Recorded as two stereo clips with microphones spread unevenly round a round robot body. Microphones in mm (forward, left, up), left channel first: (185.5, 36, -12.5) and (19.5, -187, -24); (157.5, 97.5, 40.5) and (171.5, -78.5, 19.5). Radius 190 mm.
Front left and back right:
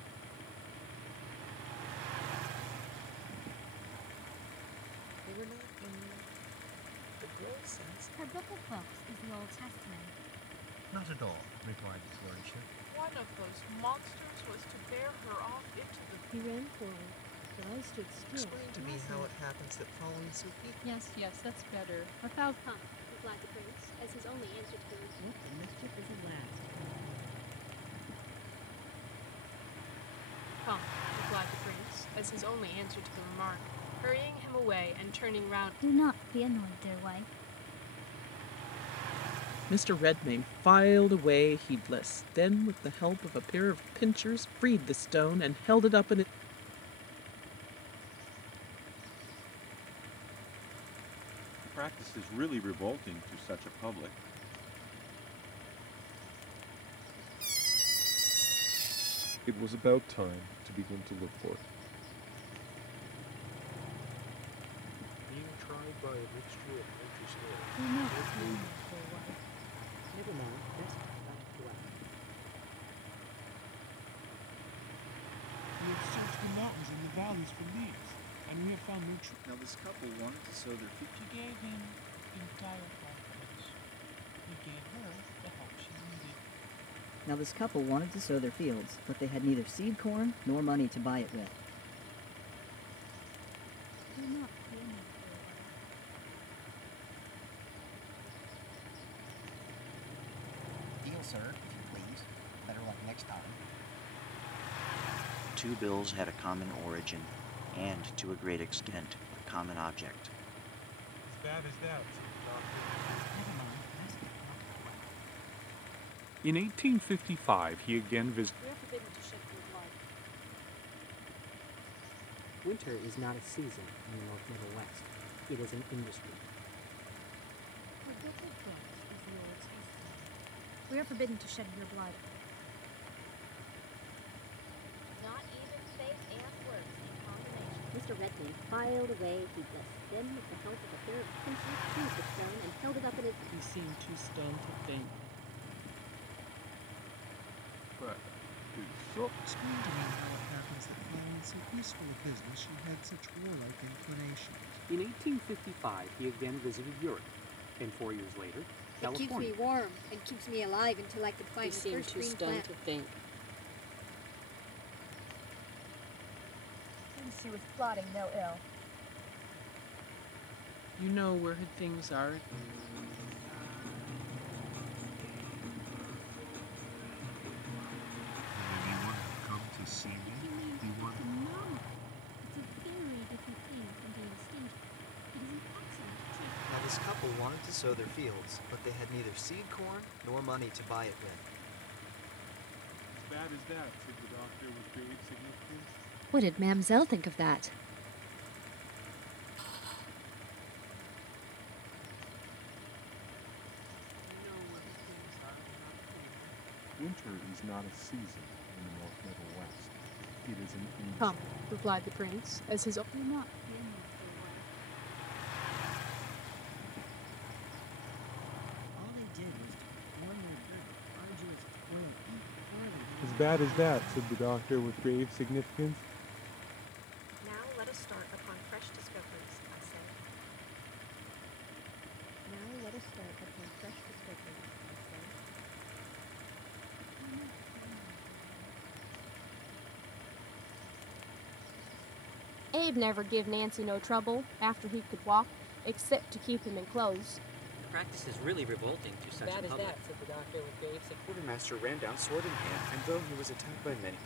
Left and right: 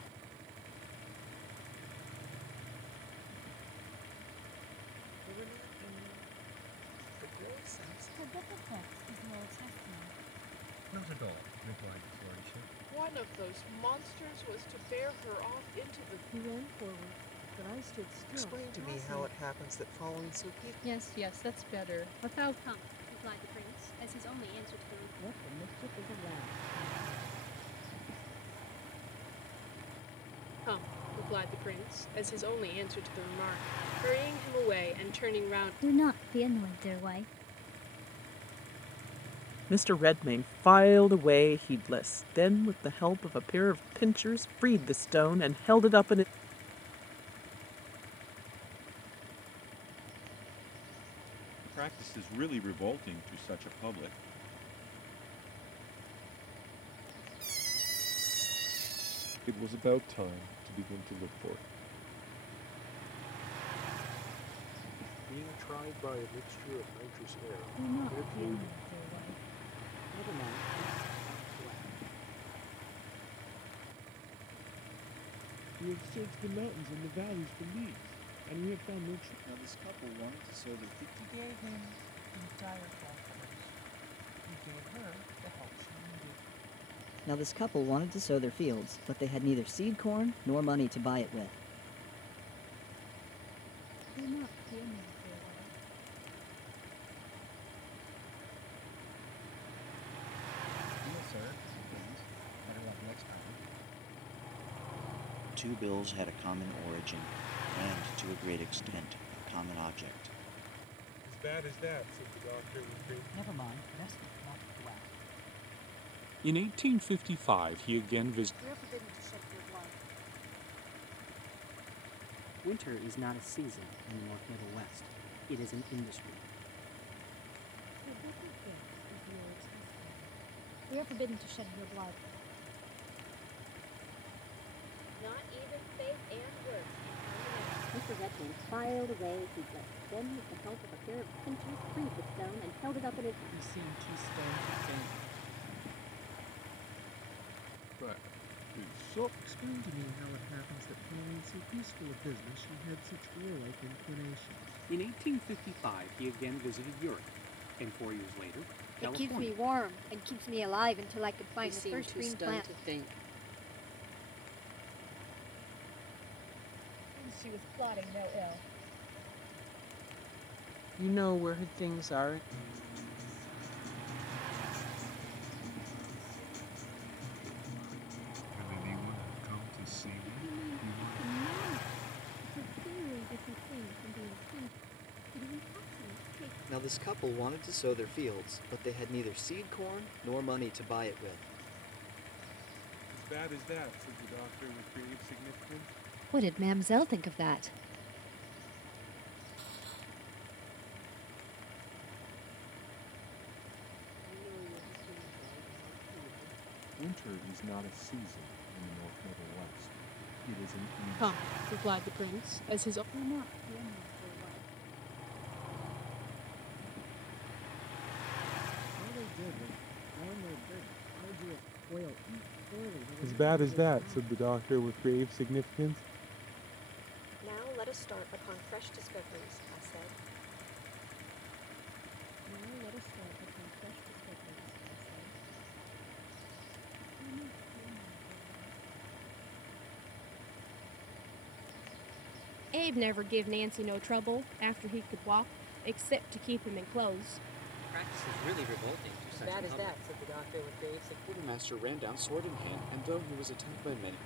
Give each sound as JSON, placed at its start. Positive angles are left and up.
{"t": 5.3, "sound": "a woman speaking", "azimuth_deg": -75}
{"t": 8.2, "sound": "a woman speaking", "azimuth_deg": -40}
{"t": 10.9, "sound": "a man speaking", "azimuth_deg": -105}
{"t": 12.9, "sound": "a woman speaking", "azimuth_deg": 70}
{"t": 16.3, "sound": "a woman speaking", "azimuth_deg": -110}
{"t": 18.3, "sound": "a woman speaking", "azimuth_deg": 20}
{"t": 20.8, "sound": "a woman speaking", "azimuth_deg": 85}
{"t": 22.6, "sound": "a woman speaking", "azimuth_deg": 110}
{"t": 25.2, "sound": "a woman speaking", "azimuth_deg": 175}
{"t": 30.7, "sound": "a woman speaking", "azimuth_deg": 70}
{"t": 35.8, "sound": "a woman speaking", "azimuth_deg": 65}
{"t": 39.7, "sound": "a woman speaking", "azimuth_deg": 15}
{"t": 51.6, "sound": "a man speaking", "azimuth_deg": 140}
{"t": 57.4, "sound": "a squeak", "azimuth_deg": -70}
{"t": 59.5, "sound": "a man speaking", "azimuth_deg": -85}
{"t": 65.3, "sound": "a man speaking", "azimuth_deg": 20}
{"t": 67.8, "sound": "a woman speaking", "azimuth_deg": 130}
{"t": 70.1, "sound": "a man speaking", "azimuth_deg": 170}
{"t": 75.8, "sound": "a man speaking", "azimuth_deg": -155}
{"t": 79.5, "sound": "a man speaking", "azimuth_deg": -100}
{"t": 81.2, "sound": "a woman speaking", "azimuth_deg": -15}
{"t": 87.3, "sound": "a man speaking", "azimuth_deg": 85}
{"t": 94.2, "sound": "a woman speaking", "azimuth_deg": 65}
{"t": 101.0, "sound": "a man speaking", "azimuth_deg": -135}
{"t": 105.6, "sound": "a man speaking", "azimuth_deg": -40}
{"t": 111.3, "sound": "a man speaking", "azimuth_deg": 75}
{"t": 113.3, "sound": "a man speaking", "azimuth_deg": 35}
{"t": 116.4, "sound": "a man speaking", "azimuth_deg": -45}
{"t": 118.6, "sound": "a woman speaking", "azimuth_deg": -15}
{"t": 122.6, "sound": "a man speaking", "azimuth_deg": 115}
{"t": 128.1, "sound": "a woman speaking", "azimuth_deg": -115}
{"t": 130.9, "sound": "a woman speaking", "azimuth_deg": -115}
{"t": 135.2, "sound": "a woman speaking", "azimuth_deg": 65}
{"t": 137.9, "sound": "a woman speaking", "azimuth_deg": 180}
{"t": 143.5, "sound": "a woman speaking", "azimuth_deg": -95}
{"t": 148.0, "sound": "a man speaking", "azimuth_deg": 135}
{"t": 149.4, "sound": "a woman speaking", "azimuth_deg": -135}
{"t": 154.9, "sound": "a man speaking", "azimuth_deg": 155}
{"t": 159.0, "sound": "a woman speaking", "azimuth_deg": -5}
{"t": 161.6, "sound": "a woman speaking", "azimuth_deg": -60}
{"t": 167.2, "sound": "a woman speaking", "azimuth_deg": -45}
{"t": 171.0, "sound": "a woman speaking", "azimuth_deg": 20}
{"t": 172.5, "sound": "a guitar", "azimuth_deg": 150}
{"t": 178.5, "sound": "a man speaking", "azimuth_deg": -105}
{"t": 180.2, "sound": "a woman speaking", "azimuth_deg": 180}
{"t": 186.7, "sound": "a man speaking", "azimuth_deg": 55}
{"t": 193.1, "sound": "a man speaking", "azimuth_deg": 95}
{"t": 196.3, "sound": "a woman speaking", "azimuth_deg": -80}
{"t": 199.6, "sound": "dishes clattering", "azimuth_deg": -95}
{"t": 204.3, "sound": "a woman speaking", "azimuth_deg": -150}
{"t": 207.0, "sound": "a man speaking", "azimuth_deg": 135}
{"t": 211.2, "sound": "a woman speaking", "azimuth_deg": -60}
{"t": 213.1, "sound": "a woman speaking", "azimuth_deg": -165}
{"t": 219.0, "sound": "a man speaking", "azimuth_deg": -170}
{"t": 223.2, "sound": "a man speaking", "azimuth_deg": -25}
{"t": 227.4, "sound": "a woman speaking", "azimuth_deg": 40}
{"t": 232.5, "sound": "a woman speaking", "azimuth_deg": -35}
{"t": 237.2, "sound": "a woman speaking", "azimuth_deg": -150}
{"t": 242.7, "sound": "a woman speaking", "azimuth_deg": -50}
{"t": 247.8, "sound": "a man speaking", "azimuth_deg": -90}
{"t": 249.3, "sound": "a man speaking", "azimuth_deg": -20}
{"t": 251.3, "sound": "a man speaking", "azimuth_deg": -30}